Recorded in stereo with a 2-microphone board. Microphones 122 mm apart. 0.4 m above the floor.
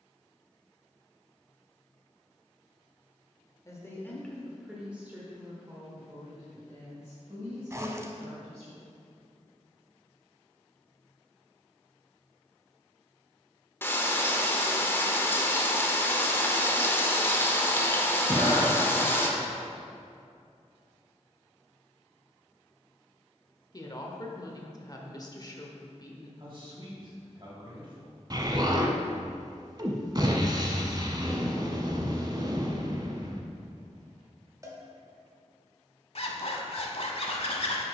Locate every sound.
3.6 s a woman speaking: 25° left (ahead or behind), 1.4 m; by 8.7 s 60° right (ahead or behind), 3 m
7.7 s a zipper: 25° right (ahead or behind), 0.6 m
13.8 s frying: 20° left (ahead or behind), 0.8 m
18.3 s breathing: 75° right (ahead or behind), 2.5 m
23.7 s a woman speaking: 35° left (ahead or behind), 1.0 m
26.4 s a man speaking: 40° right (ahead or behind), 2.5 m
28.3 s an explosion: 35° right (ahead or behind), 0.8 m
34.6 s a cowbell: 30° right (ahead or behind), 1.2 m
36.1 s a zipper: 55° left (ahead or behind), 0.9 m